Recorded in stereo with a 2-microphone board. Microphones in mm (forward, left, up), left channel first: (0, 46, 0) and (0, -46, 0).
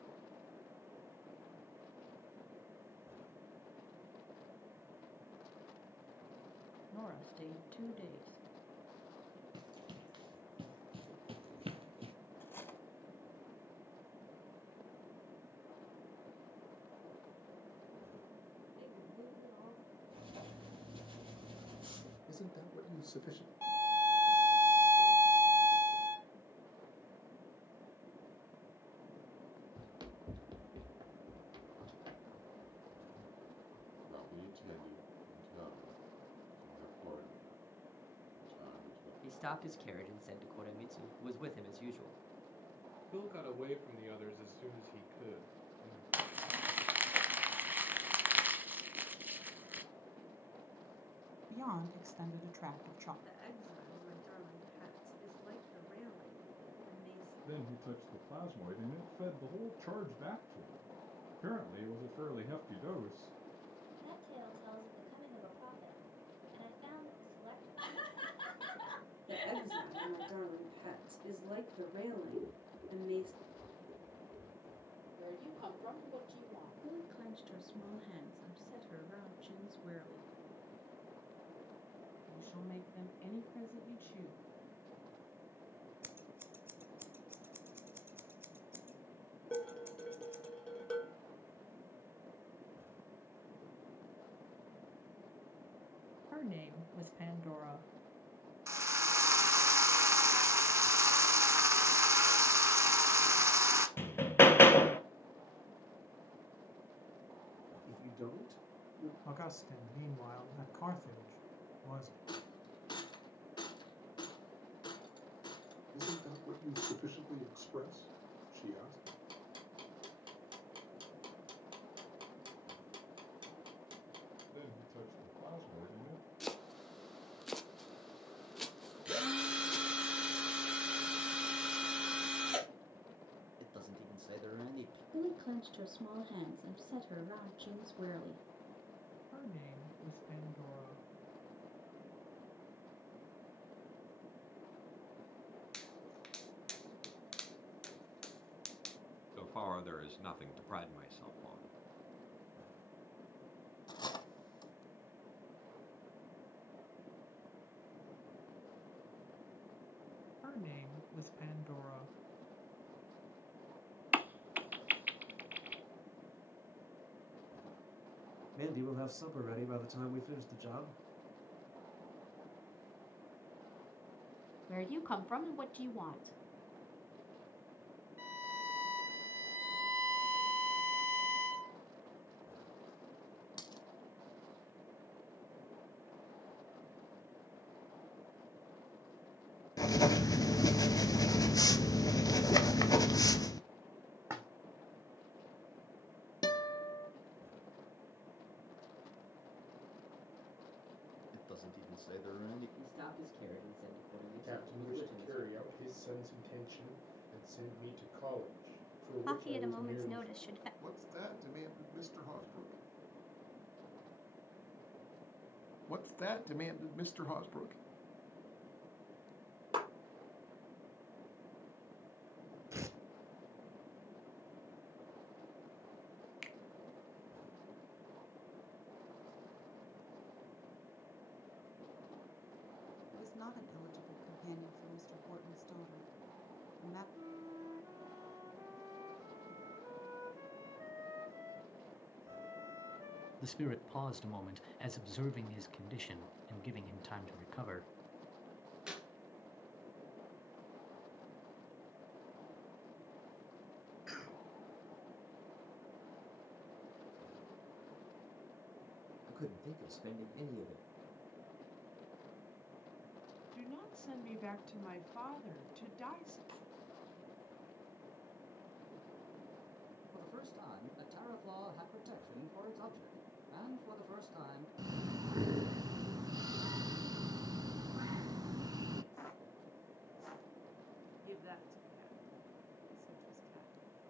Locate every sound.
6.9 s a woman speaking: 15° left (ahead or behind), 1.1 m
9.5 s running footsteps: 55° right (ahead or behind), 3 m; by 12.1 s 75° right (ahead or behind), 1.2 m
12.4 s cutlery clinking: 25° left (ahead or behind), 0.9 m
18.8 s a woman speaking: 75° right (ahead or behind), 3.5 m
20.1 s writing: 70° right (ahead or behind), 4 m
22.3 s a man speaking: 45° left (ahead or behind), 2.5 m
23.6 s a violin: 30° right (ahead or behind), 1.0 m
29.8 s running footsteps: 50° right (ahead or behind), 1.4 m; by 33.8 s 55° right (ahead or behind), 4 m
33.9 s a man speaking: 75° right (ahead or behind), 3.5 m
39.2 s a man speaking: 5° left (ahead or behind), 1.9 m
43.1 s a man speaking: 20° right (ahead or behind), 3 m
46.1 s crumpling: 20° right (ahead or behind), 1.0 m
51.5 s a woman speaking: 30° right (ahead or behind), 1.4 m
53.2 s a woman speaking: 10° left (ahead or behind), 2 m
57.5 s a man speaking: 30° right (ahead or behind), 1.6 m
64.0 s a woman speaking: 60° right (ahead or behind), 4 m
67.8 s laughter: 55° left (ahead or behind), 4 m
69.3 s a woman speaking: 65° right (ahead or behind), 4 m
72.3 s scissors: 35° right (ahead or behind), 4.5 m
75.2 s a woman speaking: 65° right (ahead or behind), 5 m
76.8 s a woman speaking: 10° right (ahead or behind), 2.5 m
82.3 s a woman speaking: 25° left (ahead or behind), 1.2 m
86.0 s scissors: 25° right (ahead or behind), 1.0 m
89.5 s dishes clattering: 10° left (ahead or behind), 3 m
96.3 s a woman speaking: 20° right (ahead or behind), 1.1 m
98.7 s a drill: 30° right (ahead or behind), 1.3 m
104.0 s hammering: 25° left (ahead or behind), 1.1 m
107.9 s a man speaking: 40° right (ahead or behind), 4 m
109.2 s a man speaking: 30° left (ahead or behind), 1.8 m
112.3 s a rattle: 55° left (ahead or behind), 1.2 m
115.9 s a man speaking: 30° right (ahead or behind), 4.5 m
119.1 s ticking: 60° right (ahead or behind), 4 m
124.5 s a man speaking: 40° right (ahead or behind), 3.5 m
126.4 s chopping: 5° left (ahead or behind), 1.1 m
129.1 s a drill: 10° right (ahead or behind), 2.5 m
133.6 s a man speaking: 60° right (ahead or behind), 2.5 m
135.1 s a woman speaking: 60° right (ahead or behind), 2.5 m
139.3 s a woman speaking: 20° left (ahead or behind), 1.6 m
145.7 s a pop: 10° left (ahead or behind), 1.5 m
149.4 s a man speaking: 10° left (ahead or behind), 1.3 m
153.9 s cutlery clinking: 50° left (ahead or behind), 1.0 m
160.4 s a woman speaking: 25° left (ahead or behind), 1.3 m
164.1 s a crack: 20° right (ahead or behind), 0.8 m
168.6 s a man speaking: 35° right (ahead or behind), 1.7 m
174.7 s a woman speaking: 15° left (ahead or behind), 1.4 m
178.2 s a violin: 25° right (ahead or behind), 2.5 m
183.6 s a dropped coin: 50° left (ahead or behind), 1.0 m
189.8 s writing: 40° left (ahead or behind), 0.8 m
194.3 s a splash: 30° right (ahead or behind), 3 m
196.4 s a guitar: 50° left (ahead or behind), 0.7 m
201.3 s a man speaking: 60° left (ahead or behind), 1.9 m
202.8 s a man speaking: 60° right (ahead or behind), 5 m
204.4 s a man speaking: 40° right (ahead or behind), 3.5 m
209.3 s a woman speaking: 10° left (ahead or behind), 1.1 m
210.8 s a man speaking: 35° right (ahead or behind), 1.9 m
215.9 s a man speaking: 20° left (ahead or behind), 1.2 m
219.7 s a clap: 60° right (ahead or behind), 4.5 m
222.7 s tearing paper: 30° right (ahead or behind), 0.9 m
226.4 s a finger snap: 5° right (ahead or behind), 1.4 m
233.1 s a woman speaking: 35° left (ahead or behind), 1.7 m
237.1 s a flute: 40° right (ahead or behind), 2 m
243.4 s a man speaking: 5° left (ahead or behind), 1.0 m
248.9 s tearing paper: 10° right (ahead or behind), 3 m
254.1 s a cough: 5° right (ahead or behind), 2.5 m
259.3 s a man speaking: 40° right (ahead or behind), 2 m
263.6 s a woman speaking: 10° left (ahead or behind), 1.8 m
266.5 s a drawer: 70° right (ahead or behind), 2 m
270.1 s a man speaking: 55° right (ahead or behind), 2 m
274.8 s breathing: 45° right (ahead or behind), 0.6 m
279.1 s footsteps: 25° left (ahead or behind), 3 m; by 280.4 s 5° right (ahead or behind), 2.5 m
281.2 s a woman speaking: 30° right (ahead or behind), 1.7 m